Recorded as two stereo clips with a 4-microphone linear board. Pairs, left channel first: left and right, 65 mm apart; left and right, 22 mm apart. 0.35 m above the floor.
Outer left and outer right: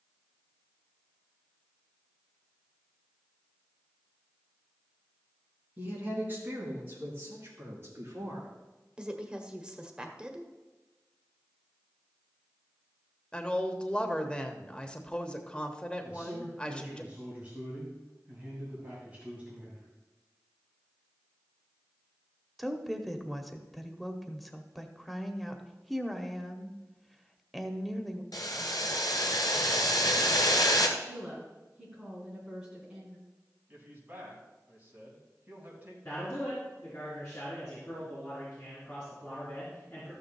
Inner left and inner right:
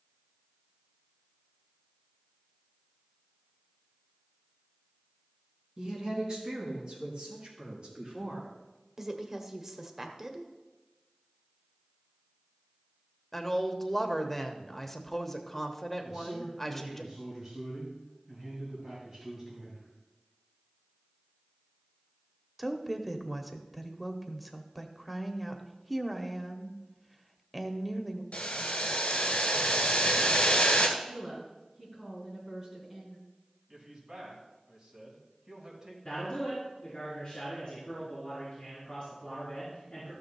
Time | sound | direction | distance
5.8 | a woman speaking | 25° right (ahead or behind) | 3.5 m
9.0 | a woman speaking | 15° right (ahead or behind) | 1.1 m
13.3 | a woman speaking | 15° left (ahead or behind) | 1.0 m
16.0 | a man speaking | 25° right (ahead or behind) | 2.5 m
22.6 | a woman speaking | centre (ahead or behind) | 1.0 m
28.3 | boiling | 80° left | 1.6 m
31.0 | a woman speaking | 15° right (ahead or behind) | 4 m
33.7 | a man speaking | 30° right (ahead or behind) | 3.5 m
36.0 | a man speaking | 25° left (ahead or behind) | 4 m